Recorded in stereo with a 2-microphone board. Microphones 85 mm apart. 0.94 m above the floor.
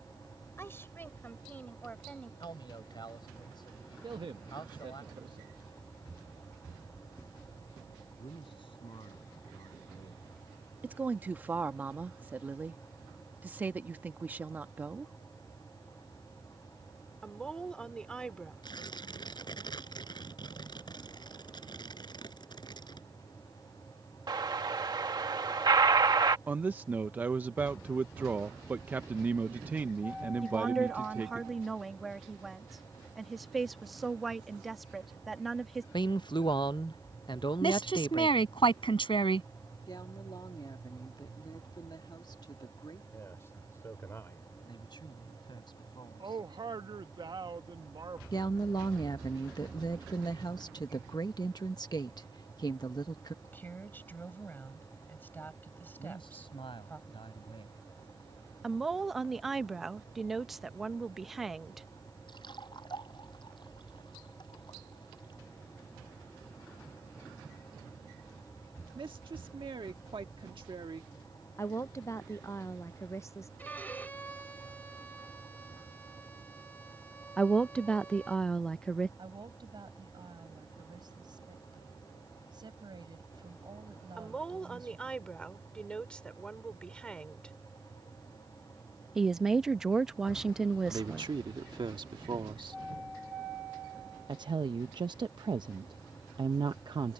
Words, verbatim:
I shrink from paining or offending. Tell me, O Talos Prince. Kill him. I'll show up. It's going too far, Mama, said Lily. To say that you think we shall not go? A mole on the eyebrow. On this note, I was about to withdraw, but Captain Nemo detained me and invited me to on, take hardly it. knowing where he went, and his face was so white and desperate that none of his plane flew on, and only Mistress at daybreak. Mary, quite contrary. Down the long avenue that led from the house to the great. Yes, so can I. And true, thanks before. Oh, harder thou than marble. Down the long avenue that led from the house to the great entrance gate came the little carriage drove around and stopped at the steps. Smile died away. A mole on the eyebrow denotes that one will be hanged. Mistress Mary, quite contrary. I walked about the aisle like a restless... I walked about the aisle like a restless... I walked about the aisle like a restless spectre, separated from all that loved. A mole on the eyebrow denotes that one will be hanged. He is Major George Washington Whistler. They retreated at first before us. I tell you, just at present, I am not content.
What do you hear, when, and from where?
0.6 s a woman speaking: 30° left (ahead or behind); by 2.3 s 15° left (ahead or behind)
2.4 s a man speaking: 60° left (ahead or behind)
4.0 s a man speaking: 70° right (ahead or behind)
8.2 s a man speaking: 90° left
10.8 s a woman speaking: 20° right (ahead or behind)
17.2 s a woman speaking: 10° left (ahead or behind)
18.6 s tearing paper: 60° left (ahead or behind)
24.3 s an explosion: 55° right (ahead or behind)
26.5 s a man speaking: 20° right (ahead or behind)
30.4 s a woman speaking: centre (ahead or behind)
35.9 s a man speaking: 60° left (ahead or behind)
37.6 s a woman speaking: 80° left
39.9 s a woman speaking: 55° left (ahead or behind)
43.1 s a man speaking: 30° left (ahead or behind)
44.6 s a man speaking: 60° left (ahead or behind)
46.2 s a man speaking: 55° right (ahead or behind)
48.3 s a woman speaking: 55° left (ahead or behind)
53.4 s a woman speaking: 25° left (ahead or behind)
56.0 s a man speaking: 85° left
58.6 s a woman speaking: 5° right (ahead or behind)
62.3 s a splash: 65° left (ahead or behind)
69.0 s a woman speaking: 75° right (ahead or behind)
71.6 s a woman speaking: 35° left (ahead or behind)
73.6 s a violin: 20° left (ahead or behind)
77.4 s a woman speaking: 10° left (ahead or behind)
79.2 s a woman speaking: 60° right (ahead or behind)
84.2 s a woman speaking: 10° left (ahead or behind)
89.2 s a woman speaking: 5° right (ahead or behind)
90.9 s a man speaking: 65° right (ahead or behind)
94.3 s a woman speaking: 60° right (ahead or behind)